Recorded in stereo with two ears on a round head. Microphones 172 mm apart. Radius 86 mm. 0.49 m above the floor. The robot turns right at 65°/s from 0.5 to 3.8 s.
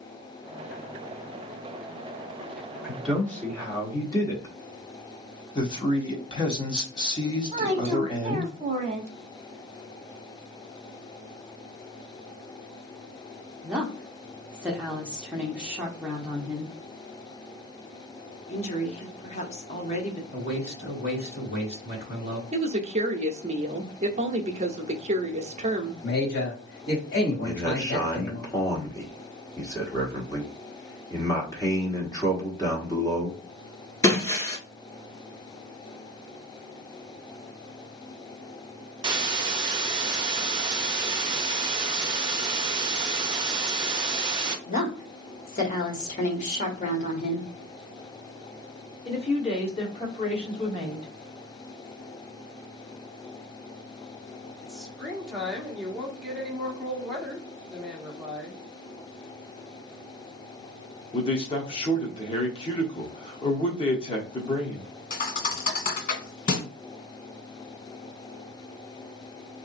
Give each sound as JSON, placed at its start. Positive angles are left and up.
{"t": 2.8, "sound": "a man speaking", "side_deg": -5, "distance_m": 1.3}
{"t": 5.5, "sound": "a man speaking", "side_deg": 25, "distance_m": 1.0}
{"t": 7.5, "sound": "a woman speaking", "side_deg": -30, "distance_m": 1.0}
{"t": 13.6, "sound": "a woman speaking", "side_deg": -5, "distance_m": 0.8}
{"t": 18.5, "sound": "a woman speaking", "side_deg": 35, "distance_m": 0.9}
{"t": 20.3, "sound": "a man speaking", "side_deg": 50, "distance_m": 2.0}
{"t": 22.5, "sound": "a woman speaking", "side_deg": -30, "distance_m": 0.7}
{"t": 26.0, "sound": "a man speaking", "side_deg": 65, "distance_m": 2.0}
{"t": 27.4, "sound": "a man speaking", "side_deg": 15, "distance_m": 1.3}
{"t": 34.0, "sound": "breaking glass", "side_deg": 15, "distance_m": 1.1}
{"t": 39.0, "sound": "a hiss", "side_deg": -20, "distance_m": 0.5}
{"t": 44.7, "sound": "a woman speaking", "side_deg": 40, "distance_m": 1.4}
{"t": 49.0, "sound": "a woman speaking", "side_deg": 30, "distance_m": 1.3}
{"t": 54.6, "sound": "a woman speaking", "side_deg": 0, "distance_m": 1.1}
{"t": 61.1, "sound": "a man speaking", "side_deg": 25, "distance_m": 1.0}
{"t": 65.1, "sound": "a thud", "side_deg": 45, "distance_m": 1.6}